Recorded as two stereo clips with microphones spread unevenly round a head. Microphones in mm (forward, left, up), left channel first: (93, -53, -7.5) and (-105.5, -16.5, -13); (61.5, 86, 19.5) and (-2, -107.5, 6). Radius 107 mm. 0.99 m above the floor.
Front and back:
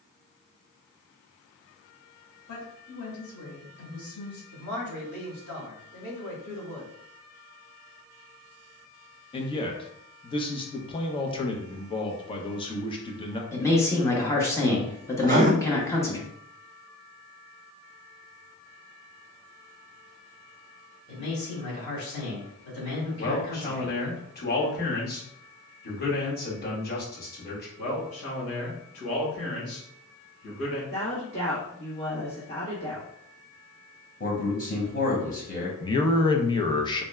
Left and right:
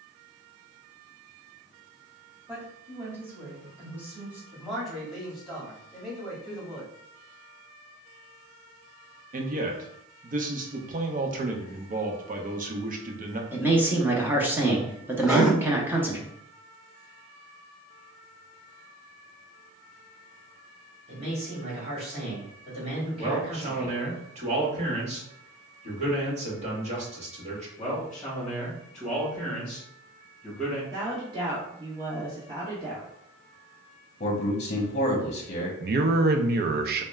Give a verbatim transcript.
But he went his way and was soon... With Marjorie leading Star, they make their way through the wood. And yet, this is the plain alternative involved by those who wish to deny... It may seem like a harsh saying, but the man who cannot concentrate... It may seem like a harsh saying, but the man who cannot well, concentrate... Well, Challoner, to all appearance, your good aunts have done justice to their... Well, Challoner, to all appearance, your good aunt... Without a doubt, he was, without a doubt. Poor brute seemed horribly scared. Nearer and nearer...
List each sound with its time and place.
2.5 s a woman speaking: 25° right, 2 m
4.5 s a man speaking: 20° right, 2 m
9.3 s a man speaking: 70° right, 0.8 m
13.5 s a man speaking: 60° right, 0.8 m
15.2 s writing: 170° left, 0.5 m
21.1 s a man speaking: 45° right, 2 m
23.2 s a man speaking: 50° right, 1.6 m
27.8 s a man speaking: 15° right, 1.6 m
30.9 s a woman speaking: 45° right, 1.4 m
34.2 s a man speaking: 25° left, 1.1 m
35.8 s a man speaking: 80° right, 0.6 m